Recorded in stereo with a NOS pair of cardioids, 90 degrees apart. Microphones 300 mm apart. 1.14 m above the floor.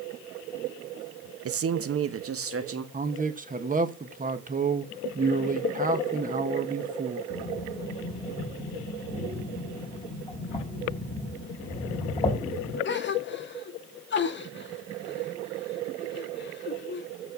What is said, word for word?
It seemed to me that just stretching... Pontifex had left the plateau nearly half an hour before.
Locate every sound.
1.4 s a man speaking: 45° right, 1.0 m
2.9 s a man speaking: 25° right, 1.4 m
7.3 s breathing: 15° left, 5.5 m
12.8 s a gasp: 35° left, 1.8 m